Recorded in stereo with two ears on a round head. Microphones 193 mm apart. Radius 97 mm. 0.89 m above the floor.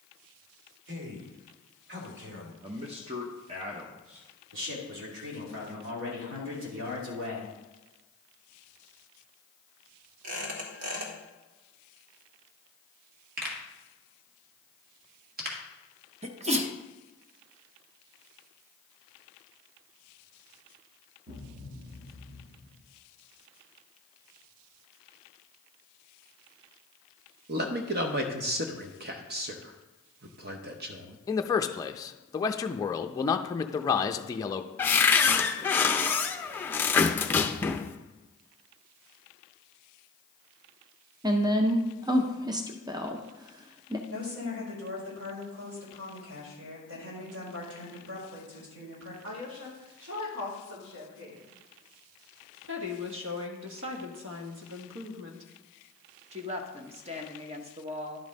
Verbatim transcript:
Hey, have a care. A Mister Adams. The ship was retreating from him already hundreds of yards away. Let me get on my considering cap, sir, replied that gentleman. In the first place, the Western world will not permit the rise of the yellow... And then, oh, Mister Bell. No sooner had the door of the parlor closed upon the cashier than Henry Dunbar turned abruptly to his junior partner. Alyosha, shall I call for some champagne? Teddy was showing decided signs of improvement. She left them standing against the wall.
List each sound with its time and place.
0.9 s a man speaking: 60° right (ahead or behind), 2 m
2.6 s a man speaking: 30° right (ahead or behind), 0.9 m
4.5 s a man speaking: 65° right (ahead or behind), 2.5 m
10.2 s a squeak: 75° right (ahead or behind), 1.9 m
13.4 s a pop: 45° right (ahead or behind), 1.6 m
16.2 s a sneeze: 30° right (ahead or behind), 0.9 m
21.3 s a thud: 60° right (ahead or behind), 4.5 m
27.5 s a man speaking: 50° right (ahead or behind), 0.8 m
31.3 s a man speaking: 15° left (ahead or behind), 0.5 m
34.8 s a cupboard door: 10° left (ahead or behind), 0.6 m
41.2 s a woman speaking: 20° right (ahead or behind), 0.6 m
44.1 s a woman speaking: 70° right (ahead or behind), 4.5 m
49.2 s a woman speaking: 70° right (ahead or behind), 2.5 m
52.6 s a woman speaking: 65° right (ahead or behind), 1.4 m
56.3 s a woman speaking: 30° right (ahead or behind), 0.9 m